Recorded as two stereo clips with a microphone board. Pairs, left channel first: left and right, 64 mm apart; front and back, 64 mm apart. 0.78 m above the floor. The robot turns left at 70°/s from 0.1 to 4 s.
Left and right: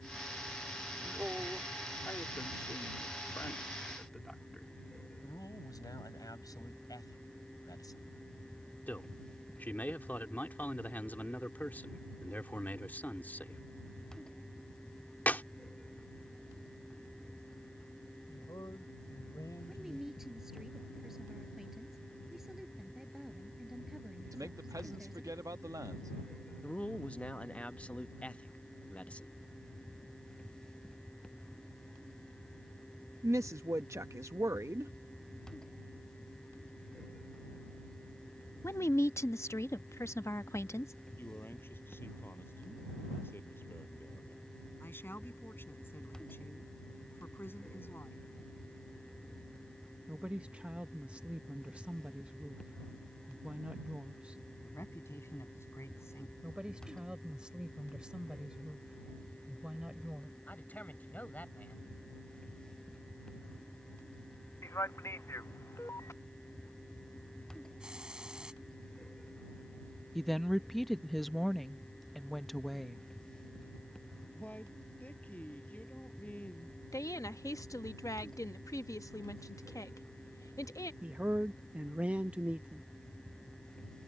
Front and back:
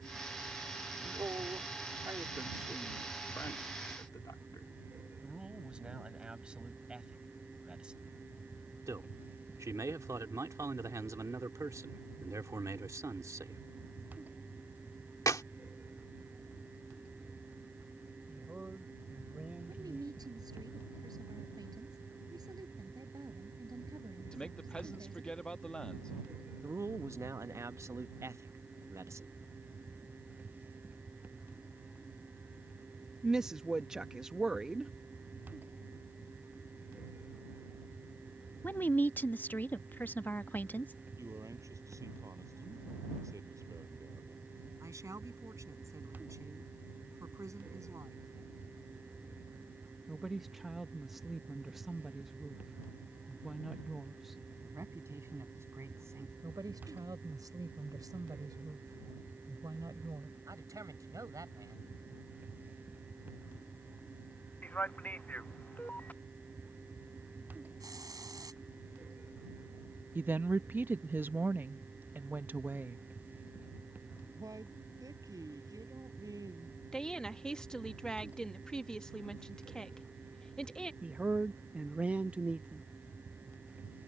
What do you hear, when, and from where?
1.0 s a man speaking: 145° right; by 4.7 s 5° left
5.2 s a man speaking: 105° left
8.9 s a man speaking: 150° left
15.3 s a clap: 25° left
18.3 s a man speaking: 110° left
19.7 s a woman speaking: 175° right
24.3 s a man speaking: 75° right
26.6 s a man speaking: 155° left
33.2 s a woman speaking: 100° right
38.6 s a woman speaking: 55° left
41.2 s a man speaking: 145° left
44.8 s a woman speaking: 145° left
50.1 s a woman speaking: 100° right
54.6 s a man speaking: 135° left
56.4 s a woman speaking: 170° right
60.5 s a man speaking: 150° left
64.6 s a man speaking: 60° left
67.8 s a hiss: 170° right
70.2 s a woman speaking: 175° left
74.3 s a woman speaking: 155° left
76.9 s a woman speaking: 75° left
81.0 s a man speaking: 135° right